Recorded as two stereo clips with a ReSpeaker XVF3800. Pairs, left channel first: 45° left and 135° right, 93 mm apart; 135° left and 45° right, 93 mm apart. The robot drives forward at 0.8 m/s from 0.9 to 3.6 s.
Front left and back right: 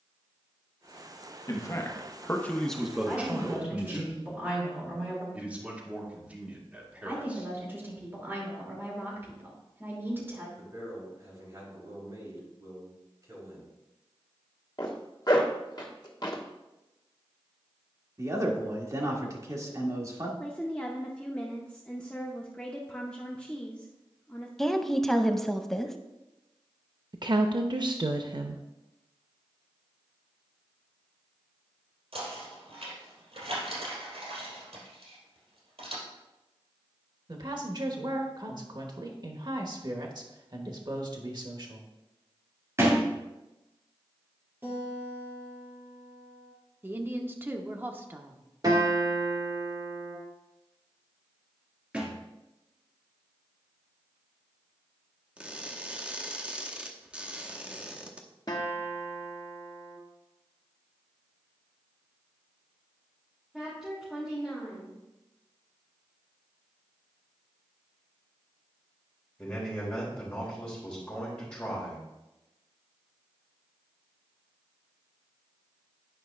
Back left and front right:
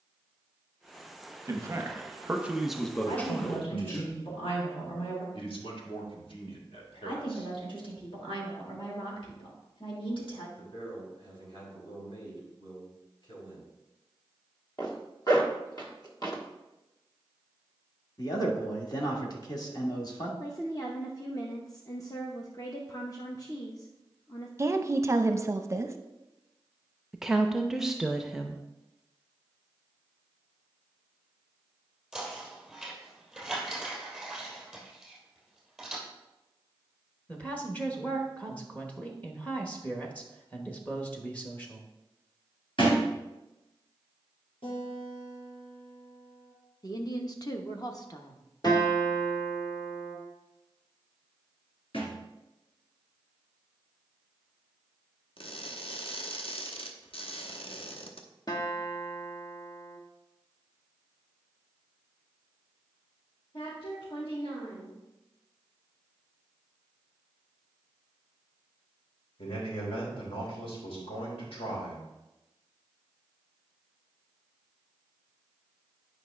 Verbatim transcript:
In fact, Hercules was but a I can child when interesting Ju- people I know. Are my ro- it is much more convenient at I think the Paris. most interesting people I know are my rock people. And I mean to tell you. The Baron, having had the will made, will kill him. The other boy then offered to kiss M O's fun. Place in the oven a few minutes and serve with grated Parmesan cheese on a. Can he tell himself this? The Count understood him. The passengers were, consequently, in high spirits and disposed to be social. The Indians, too, were hostile. Chapter twenty-nine. In any event, the Nautilus was going to try.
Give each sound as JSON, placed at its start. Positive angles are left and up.
{"t": 1.5, "sound": "a man speaking", "azimuth_deg": 0, "distance_m": 1.3}
{"t": 3.1, "sound": "a woman speaking", "azimuth_deg": 140, "distance_m": 4.0}
{"t": 5.3, "sound": "a man speaking", "azimuth_deg": 150, "distance_m": 2.0}
{"t": 7.0, "sound": "a woman speaking", "azimuth_deg": 160, "distance_m": 2.5}
{"t": 10.6, "sound": "a man speaking", "azimuth_deg": 170, "distance_m": 4.5}
{"t": 14.8, "sound": "a zipper", "azimuth_deg": 90, "distance_m": 1.3}
{"t": 18.2, "sound": "a man speaking", "azimuth_deg": 175, "distance_m": 1.6}
{"t": 20.4, "sound": "a woman speaking", "azimuth_deg": 115, "distance_m": 0.8}
{"t": 24.6, "sound": "a woman speaking", "azimuth_deg": -35, "distance_m": 0.6}
{"t": 27.1, "sound": "a woman speaking", "azimuth_deg": -130, "distance_m": 0.5}
{"t": 32.1, "sound": "knocking", "azimuth_deg": -135, "distance_m": 3.0}
{"t": 37.3, "sound": "a woman speaking", "azimuth_deg": -155, "distance_m": 1.1}
{"t": 42.8, "sound": "a thud", "azimuth_deg": 165, "distance_m": 3.0}
{"t": 44.6, "sound": "a guitar", "azimuth_deg": 155, "distance_m": 3.5}
{"t": 46.8, "sound": "a woman speaking", "azimuth_deg": 165, "distance_m": 0.9}
{"t": 48.6, "sound": "a guitar", "azimuth_deg": 180, "distance_m": 1.8}
{"t": 51.9, "sound": "a thud", "azimuth_deg": 145, "distance_m": 2.5}
{"t": 55.4, "sound": "crushing", "azimuth_deg": 145, "distance_m": 0.9}
{"t": 58.5, "sound": "a guitar", "azimuth_deg": 90, "distance_m": 0.9}
{"t": 63.5, "sound": "a woman speaking", "azimuth_deg": 140, "distance_m": 2.5}
{"t": 69.4, "sound": "a man speaking", "azimuth_deg": 125, "distance_m": 3.5}